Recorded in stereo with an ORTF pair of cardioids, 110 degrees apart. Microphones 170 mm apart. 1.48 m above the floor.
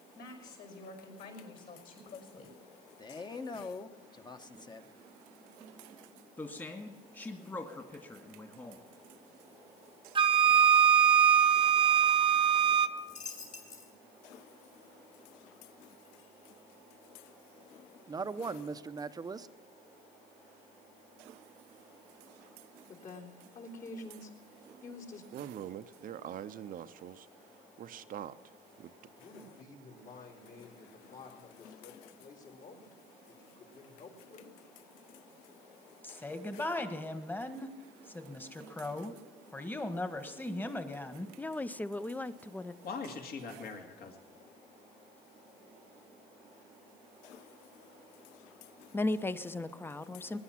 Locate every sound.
0.1 s a woman speaking: 65° left, 6 m; by 2.6 s 50° left, 6 m
3.0 s a man speaking: 25° left, 1.1 m
6.4 s a man speaking: 20° left, 1.9 m
10.2 s a flute: 30° right, 0.8 m
13.0 s a dropped coin: 50° left, 4 m
18.1 s a man speaking: 20° right, 0.7 m
22.9 s a woman speaking: 55° left, 3.5 m
25.3 s a man speaking: 55° right, 0.7 m
29.2 s a man speaking: 60° left, 5 m
36.0 s a woman speaking: 10° left, 1.5 m
41.4 s a woman speaking: 10° left, 0.5 m
42.8 s a man speaking: 60° left, 2.5 m
48.9 s a woman speaking: 15° left, 0.8 m